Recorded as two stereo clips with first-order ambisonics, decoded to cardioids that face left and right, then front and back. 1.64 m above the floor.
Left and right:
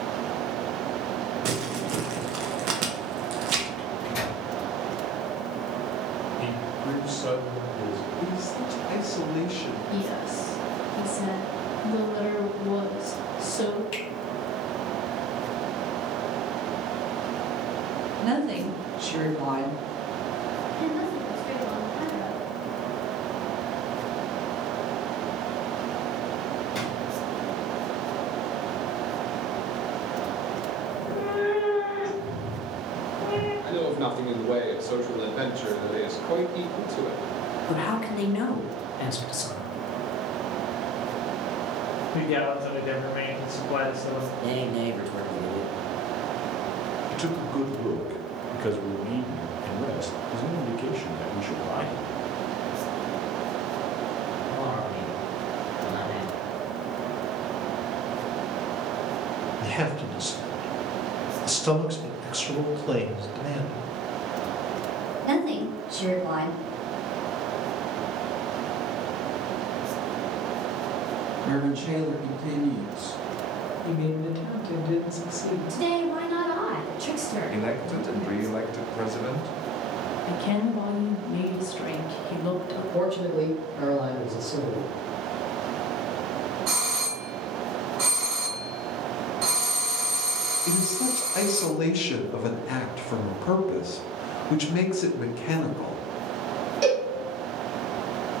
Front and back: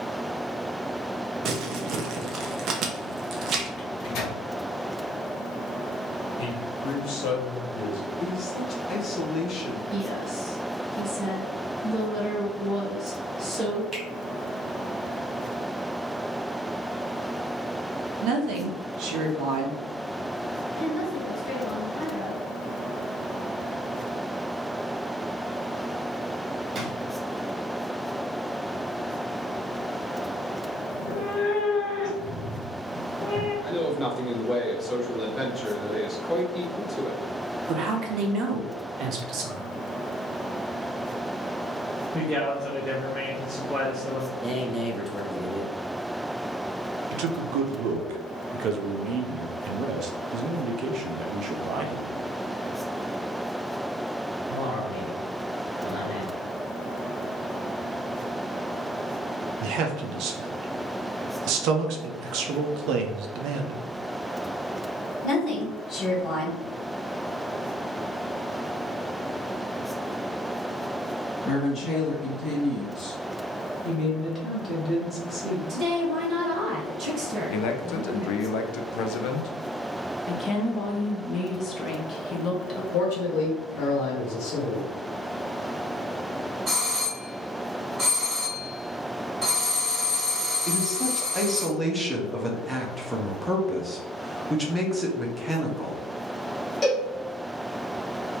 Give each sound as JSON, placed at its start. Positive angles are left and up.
{"t": 1.4, "sound": "crumpling", "azimuth_deg": -130, "distance_m": 0.6}
{"t": 3.8, "sound": "a microwave", "azimuth_deg": 40, "distance_m": 1.1}
{"t": 6.4, "sound": "a man speaking", "azimuth_deg": -5, "distance_m": 1.2}
{"t": 8.2, "sound": "a man speaking", "azimuth_deg": 55, "distance_m": 0.8}
{"t": 9.9, "sound": "a woman speaking", "azimuth_deg": 105, "distance_m": 1.7}
{"t": 13.9, "sound": "a finger snap", "azimuth_deg": 110, "distance_m": 1.4}
{"t": 18.2, "sound": "a woman speaking", "azimuth_deg": -145, "distance_m": 0.9}
{"t": 20.8, "sound": "a woman speaking", "azimuth_deg": -75, "distance_m": 1.9}
{"t": 26.8, "sound": "a drawer", "azimuth_deg": 155, "distance_m": 1.0}
{"t": 30.9, "sound": "a cat meowing", "azimuth_deg": -50, "distance_m": 1.9}
{"t": 33.6, "sound": "a man speaking", "azimuth_deg": -85, "distance_m": 0.8}
{"t": 37.7, "sound": "a man speaking", "azimuth_deg": 130, "distance_m": 0.7}
{"t": 42.1, "sound": "a man speaking", "azimuth_deg": 85, "distance_m": 0.5}
{"t": 44.4, "sound": "a man speaking", "azimuth_deg": -90, "distance_m": 0.7}
{"t": 47.1, "sound": "a man speaking", "azimuth_deg": -165, "distance_m": 0.7}
{"t": 48.5, "sound": "a man speaking", "azimuth_deg": -165, "distance_m": 0.5}
{"t": 54.5, "sound": "a man speaking", "azimuth_deg": -70, "distance_m": 1.7}
{"t": 59.6, "sound": "a man speaking", "azimuth_deg": -175, "distance_m": 0.6}
{"t": 65.2, "sound": "a woman speaking", "azimuth_deg": -60, "distance_m": 1.6}
{"t": 71.5, "sound": "a woman speaking", "azimuth_deg": -70, "distance_m": 1.9}
{"t": 73.8, "sound": "a woman speaking", "azimuth_deg": 80, "distance_m": 1.2}
{"t": 75.7, "sound": "a woman speaking", "azimuth_deg": -110, "distance_m": 1.4}
{"t": 77.5, "sound": "a man speaking", "azimuth_deg": 10, "distance_m": 0.5}
{"t": 80.3, "sound": "a woman speaking", "azimuth_deg": 70, "distance_m": 0.8}
{"t": 82.9, "sound": "a man speaking", "azimuth_deg": -5, "distance_m": 1.2}
{"t": 86.7, "sound": "a doorbell", "azimuth_deg": -110, "distance_m": 1.4}
{"t": 90.7, "sound": "a man speaking", "azimuth_deg": 95, "distance_m": 0.6}
{"t": 96.8, "sound": "a cowbell", "azimuth_deg": -70, "distance_m": 1.0}